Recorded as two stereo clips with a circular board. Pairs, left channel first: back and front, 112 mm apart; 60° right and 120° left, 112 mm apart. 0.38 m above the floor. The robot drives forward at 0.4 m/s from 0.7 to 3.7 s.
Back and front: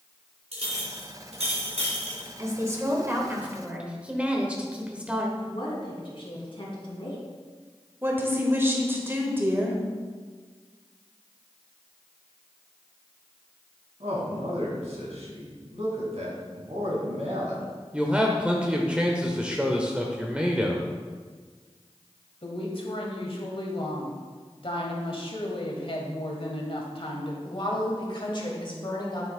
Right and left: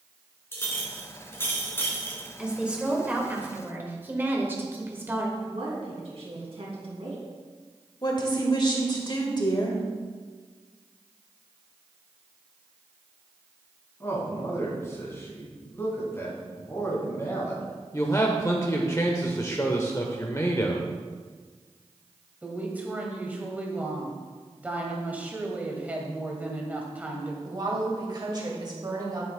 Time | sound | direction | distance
0.5 | a clink | 10° left | 2.5 m
2.4 | a woman speaking | 40° left | 1.6 m
5.4 | a woman speaking | 140° left | 3.5 m
8.0 | a woman speaking | 60° right | 1.5 m
14.0 | a man speaking | 5° left | 3 m
17.9 | a man speaking | 70° right | 0.9 m
22.4 | a woman speaking | 165° right | 1.7 m
27.4 | a woman speaking | 155° left | 2 m